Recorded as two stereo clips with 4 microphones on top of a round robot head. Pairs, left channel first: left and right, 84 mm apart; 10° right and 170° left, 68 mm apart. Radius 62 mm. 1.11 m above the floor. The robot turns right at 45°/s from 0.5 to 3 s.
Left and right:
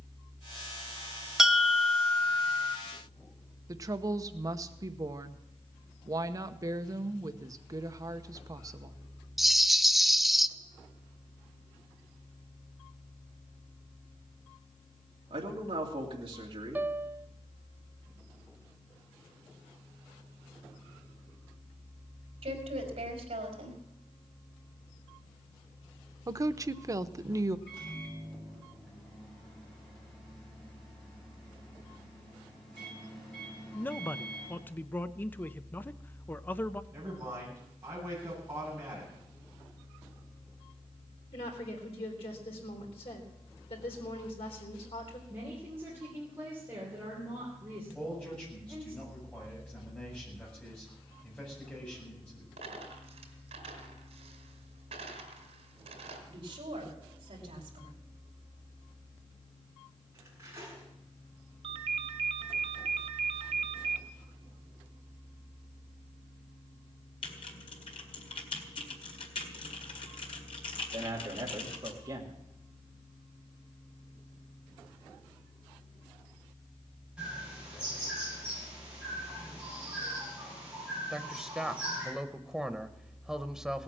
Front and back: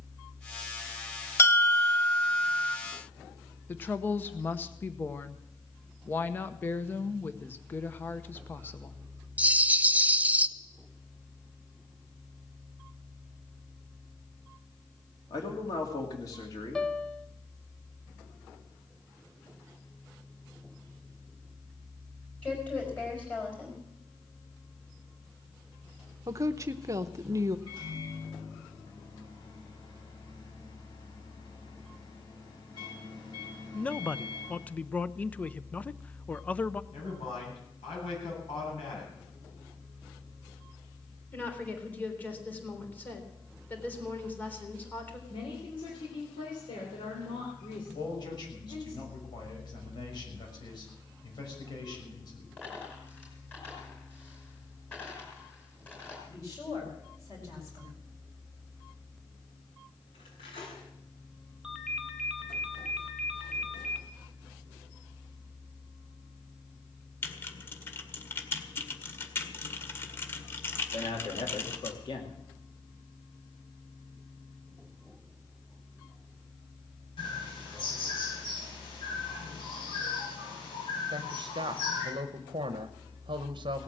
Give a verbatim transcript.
The troubles must be borne. Why not bear them with as good a heart as possible? I don't allow folk in the surgery. Strip to its bare skeleton. I'll go to filth at New York. Nobody ought to be brought into a hypnotic or other... Never mind. I wake up automatic. Do not forget what you have just this moment said. That this morning's lessons ought to... Many things are taking place there that are not reasonable. All judgments do not require examination, that is, investigation into the... Be sure, said Jasper. Then after an effort, he spoke again. Doctor Scott, the local coroner, held himself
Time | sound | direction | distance
1.4 | a bell | 5° right | 0.7 m
3.7 | a woman speaking | 60° right | 0.9 m
9.4 | a rattle | 175° right | 0.6 m
15.3 | a man speaking | 55° right | 3 m
16.8 | a piano | 70° right | 0.5 m
22.4 | a woman speaking | 85° right | 4.5 m
26.3 | a woman speaking | 140° right | 0.8 m
27.7 | a microwave | 10° left | 7.5 m
33.7 | a man speaking | 45° left | 0.6 m
36.9 | a man speaking | 15° right | 7.5 m
41.3 | a woman speaking | 55° left | 4 m
45.3 | a woman speaking | 20° right | 3 m
48.0 | a man speaking | 10° left | 6 m
52.6 | a dropped coin | 85° right | 4.5 m
56.3 | a woman speaking | 60° right | 5 m
60.1 | cutlery clinking | 25° right | 6.5 m
61.6 | a ringtone | 105° right | 0.9 m
67.2 | typing on a keyboard | 45° left | 1.8 m
70.9 | a man speaking | 35° right | 2.5 m
77.2 | a bird | 5° right | 8.5 m
81.1 | a man speaking | 175° right | 0.8 m